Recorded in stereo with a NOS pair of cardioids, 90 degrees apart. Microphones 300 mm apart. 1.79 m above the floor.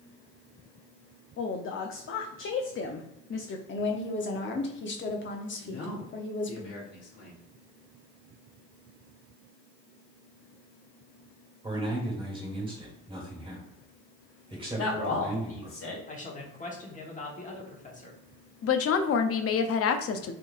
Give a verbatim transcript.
Old dog Spot chased him, Mister And when he was unarmed, he stood upon his feet, no, for he was... the American exclaimed. For an agonizing instant, nothing happened. Except Not for all, he said. I shall then question him about the other professor. But John Hornby may have had access to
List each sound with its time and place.
1.4 s a woman speaking: 45° left, 0.5 m
3.7 s a woman speaking: 40° left, 1.0 m
5.6 s a man speaking: 55° left, 1.3 m
11.6 s a man speaking: 15° right, 1.4 m
14.7 s a man speaking: 50° left, 1.8 m
16.1 s a man speaking: 25° left, 1.3 m
18.6 s a woman speaking: 50° left, 0.6 m